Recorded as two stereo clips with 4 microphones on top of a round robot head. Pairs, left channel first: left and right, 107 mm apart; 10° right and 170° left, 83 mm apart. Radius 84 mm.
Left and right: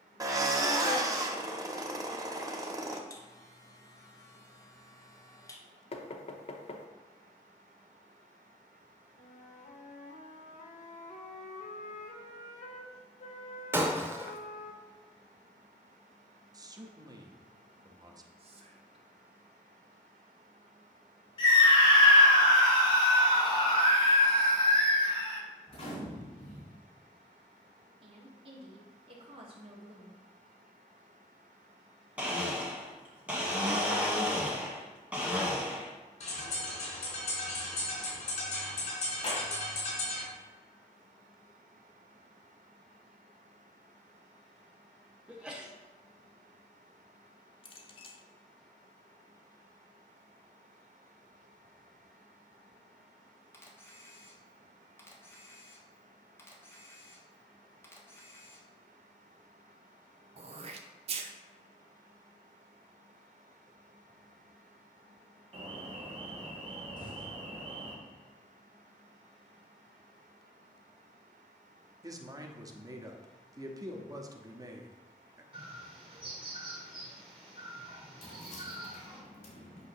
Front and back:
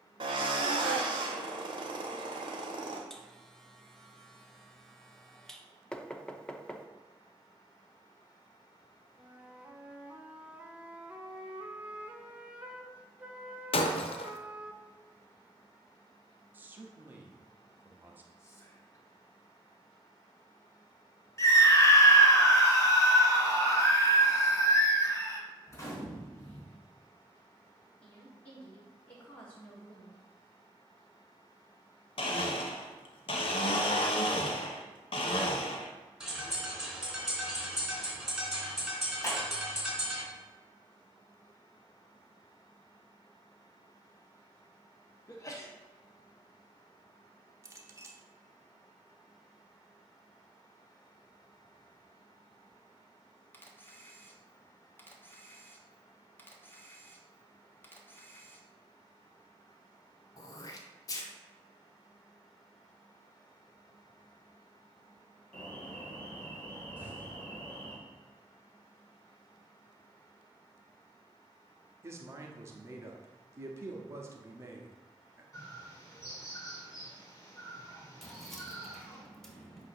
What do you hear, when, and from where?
0.2 s a drill: 150° right, 0.9 m
3.1 s a buzzer: 70° left, 1.1 m
5.9 s knocking: 70° left, 0.7 m
9.2 s a flute: 95° left, 0.9 m
13.7 s breaking glass: 15° right, 0.5 m
16.5 s a man speaking: 130° right, 1.0 m
18.4 s whispering: 65° right, 1.5 m
21.4 s a scream: 45° left, 3 m
25.7 s a gunshot: 50° left, 3.5 m
28.0 s a woman speaking: 85° right, 1.5 m
32.2 s a blender: 10° right, 0.8 m
36.2 s a bird: 85° left, 3 m
39.2 s a clap: 50° left, 3 m
45.3 s a sneeze: 15° right, 0.8 m
47.6 s a clink: 120° left, 1.1 m
53.5 s a camera shutter: 35° left, 1.4 m
60.4 s throat clearing: 60° right, 0.7 m
65.5 s an alarm: 80° right, 1.8 m
67.0 s an explosion: 110° left, 1.6 m
72.0 s a man speaking: 140° right, 1.1 m
75.5 s a bird: 60° right, 2 m
78.2 s keys jangling: 75° left, 1.8 m